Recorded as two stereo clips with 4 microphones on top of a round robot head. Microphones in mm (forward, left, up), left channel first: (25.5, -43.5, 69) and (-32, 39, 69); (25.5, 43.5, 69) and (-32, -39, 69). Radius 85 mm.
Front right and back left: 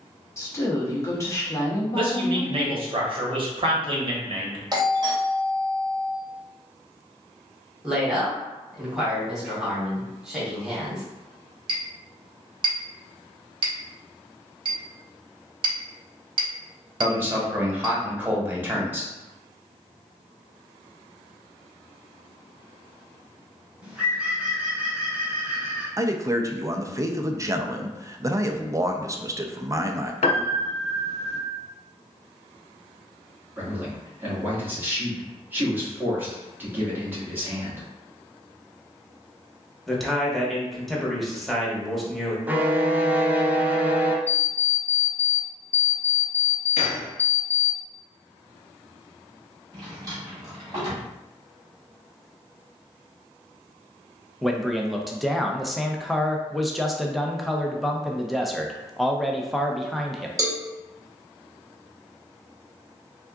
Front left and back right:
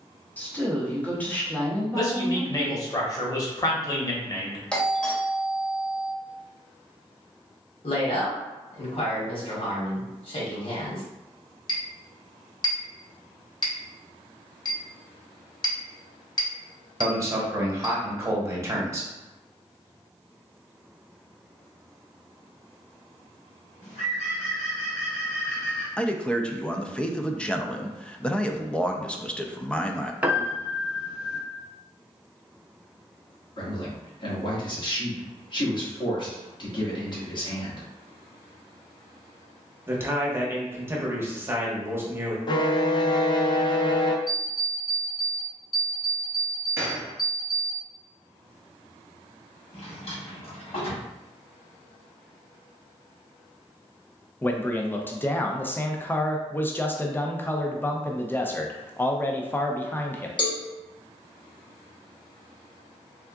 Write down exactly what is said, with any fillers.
Still, you go to This unique Schlangenbad? naval structure was promptly nicknamed. Laid up? Inquired Mister Harmon, shaking hands. Found himself growing hot and cold by turns. I declare to you on the faith of a gentleman that I have long dismissed it from my mind. Trembling and white as a sheet, she was forced to give it into his hand. The tie that in contemporary society most nearly... When Brian looked down, the sandcar was just a dun-colored bump in the desert, already far behind him.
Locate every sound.
0.4 s a woman speaking: 10° right, 1.3 m
1.9 s a man speaking: 100° left, 1.4 m
4.7 s a doorbell: 130° left, 1.3 m
7.8 s a woman speaking: 40° left, 1.8 m
11.7 s a clink: 95° left, 1.0 m
17.0 s a man speaking: 175° right, 1.3 m
23.8 s a bird: 45° left, 1.0 m
26.0 s a man speaking: 125° left, 0.5 m
30.2 s a piano: 50° right, 1.0 m
33.6 s a man speaking: 60° left, 1.7 m
39.9 s a man speaking: 145° right, 1.2 m
42.5 s a violin: 55° left, 0.6 m
44.3 s an alarm clock: 15° left, 0.7 m
46.8 s a gunshot: 60° right, 0.6 m
49.7 s a drawer: 75° left, 2.0 m
54.4 s a man speaking: 35° left, 0.5 m
60.4 s a cowbell: 80° left, 1.2 m